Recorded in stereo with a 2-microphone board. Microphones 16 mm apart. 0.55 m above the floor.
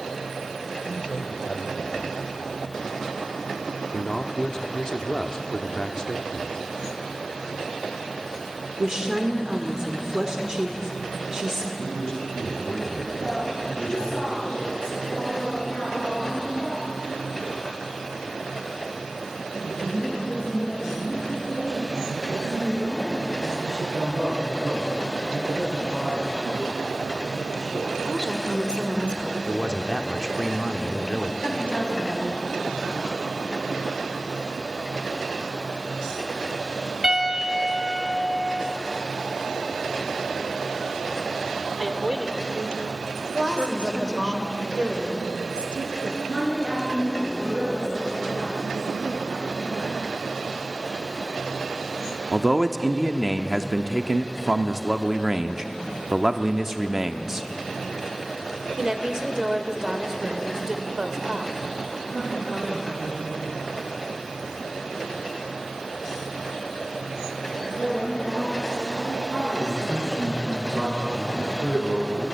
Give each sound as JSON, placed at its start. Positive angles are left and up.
{"t": 0.9, "sound": "a man speaking", "side_deg": 45, "distance_m": 2.5}
{"t": 3.9, "sound": "a man speaking", "side_deg": 40, "distance_m": 1.1}
{"t": 8.8, "sound": "a woman speaking", "side_deg": -35, "distance_m": 1.5}
{"t": 11.8, "sound": "a man speaking", "side_deg": 40, "distance_m": 4.5}
{"t": 13.2, "sound": "a woman speaking", "side_deg": 80, "distance_m": 9.0}
{"t": 19.5, "sound": "a woman speaking", "side_deg": 85, "distance_m": 8.0}
{"t": 23.6, "sound": "a man speaking", "side_deg": -25, "distance_m": 9.0}
{"t": 28.0, "sound": "a woman speaking", "side_deg": 55, "distance_m": 2.0}
{"t": 29.5, "sound": "a man speaking", "side_deg": 45, "distance_m": 1.1}
{"t": 31.4, "sound": "a woman speaking", "side_deg": 65, "distance_m": 4.0}
{"t": 37.0, "sound": "a piano", "side_deg": -55, "distance_m": 3.0}
{"t": 41.8, "sound": "a woman speaking", "side_deg": -55, "distance_m": 1.6}
{"t": 43.3, "sound": "a woman speaking", "side_deg": -65, "distance_m": 2.5}
{"t": 46.3, "sound": "a woman speaking", "side_deg": 50, "distance_m": 9.5}
{"t": 52.3, "sound": "a man speaking", "side_deg": -20, "distance_m": 0.7}
{"t": 58.8, "sound": "a woman speaking", "side_deg": -30, "distance_m": 1.8}
{"t": 62.1, "sound": "a woman speaking", "side_deg": 25, "distance_m": 8.5}
{"t": 67.6, "sound": "a woman speaking", "side_deg": 65, "distance_m": 8.5}
{"t": 69.6, "sound": "a man speaking", "side_deg": -50, "distance_m": 7.0}